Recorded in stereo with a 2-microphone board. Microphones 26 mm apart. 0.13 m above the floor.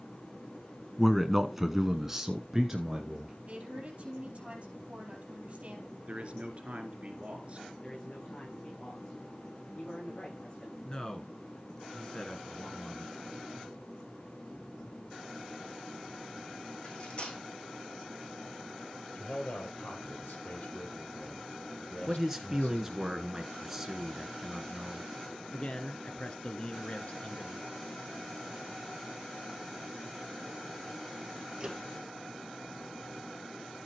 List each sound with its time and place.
1.0 s a man speaking: 5° left (ahead or behind), 1.1 m; by 3.4 s 20° right (ahead or behind), 1.8 m
3.5 s a woman speaking: 45° right (ahead or behind), 4 m
6.1 s a man speaking: 45° right (ahead or behind), 1.9 m
7.8 s a man speaking: 25° left (ahead or behind), 9 m
10.8 s a man speaking: 30° left (ahead or behind), 1.8 m
16.8 s cutlery clinking: 40° left (ahead or behind), 4 m
19.1 s a man speaking: 70° left (ahead or behind), 4.5 m
22.1 s a man speaking: 10° right (ahead or behind), 2.0 m
25.5 s a man speaking: 40° left (ahead or behind), 1.5 m
31.6 s a microwave: 25° right (ahead or behind), 2 m